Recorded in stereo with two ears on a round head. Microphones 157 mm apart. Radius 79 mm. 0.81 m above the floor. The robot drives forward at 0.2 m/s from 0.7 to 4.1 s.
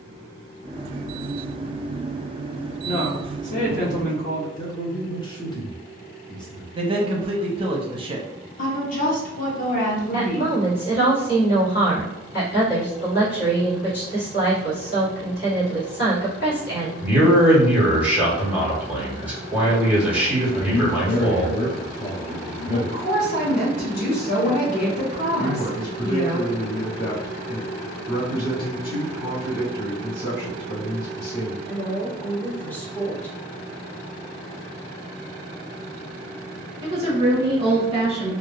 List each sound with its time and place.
2.8 s a woman speaking: 45° left (ahead or behind), 1.1 m
4.6 s a man speaking: 25° left (ahead or behind), 0.8 m
6.8 s a man speaking: 30° right (ahead or behind), 0.6 m
8.6 s a woman speaking: 50° left (ahead or behind), 0.9 m
10.1 s a woman speaking: 65° left (ahead or behind), 1.9 m
17.0 s a man speaking: 10° right (ahead or behind), 1.4 m
20.5 s a man speaking: 40° left (ahead or behind), 1.6 m
22.7 s a woman speaking: 60° left (ahead or behind), 1.2 m
25.4 s a man speaking: 55° left (ahead or behind), 1.8 m
31.7 s a woman speaking: 10° left (ahead or behind), 1.0 m
36.8 s a woman speaking: 30° right (ahead or behind), 1.4 m